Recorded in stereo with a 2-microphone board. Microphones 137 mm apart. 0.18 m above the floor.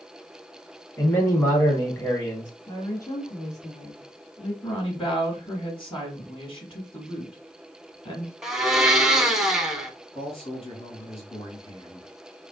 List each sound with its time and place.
1.0 s a man speaking: 15° left (ahead or behind), 1.0 m
2.7 s a woman speaking: 20° left (ahead or behind), 2.0 m
4.6 s a woman speaking: 35° left (ahead or behind), 1.9 m
8.4 s a blender: 5° right (ahead or behind), 0.6 m
10.2 s a man speaking: 40° left (ahead or behind), 2.0 m